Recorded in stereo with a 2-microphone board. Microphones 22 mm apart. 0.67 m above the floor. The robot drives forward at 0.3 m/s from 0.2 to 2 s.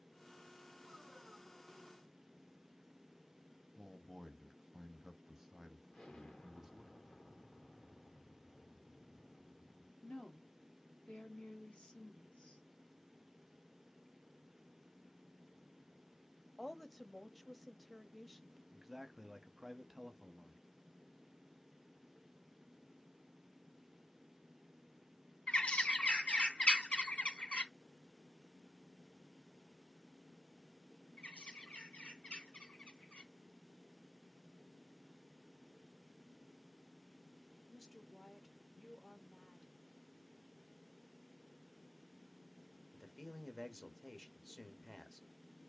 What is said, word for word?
Small boy just climbed up the side of the tree and was looking at them. No, they are merely symbols. All the tumultuous interrogation. Exactly like a private telephone line. Mister Wyatt, you are mad. The feeling of exultation soon passed.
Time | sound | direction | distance
3.8 | a man speaking | 20° right (ahead or behind) | 0.7 m
5.9 | an explosion | 65° left (ahead or behind) | 1.1 m
10.0 | a woman speaking | 55° left (ahead or behind) | 1.3 m
16.6 | a woman speaking | 5° left (ahead or behind) | 0.6 m
18.7 | a man speaking | 10° right (ahead or behind) | 0.6 m
25.5 | a bird | 60° left (ahead or behind) | 0.5 m
31.2 | a bird | 70° left (ahead or behind) | 1.2 m
37.7 | a woman speaking | 35° left (ahead or behind) | 0.9 m
42.9 | a man speaking | 20° left (ahead or behind) | 0.7 m